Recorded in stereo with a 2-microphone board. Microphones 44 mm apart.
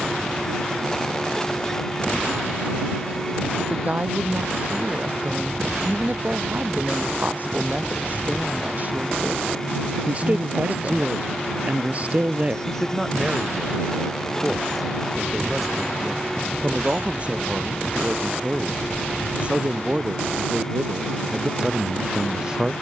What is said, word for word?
The guide would not hear a thing, even if there had been any possible method of scaling them to assist. He stood quite still, and was still there. He could not marry her, of course, because they must be come of all himself on to open carriage, southern border of the great river, and look suddenly from the sharp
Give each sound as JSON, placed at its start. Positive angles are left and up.
{"t": 3.6, "sound": "a woman speaking", "side_deg": -40}
{"t": 10.1, "sound": "a woman speaking", "side_deg": -35}
{"t": 12.7, "sound": "a man speaking", "side_deg": -5}
{"t": 16.6, "sound": "a man speaking", "side_deg": -25}
{"t": 21.6, "sound": "a man speaking", "side_deg": -15}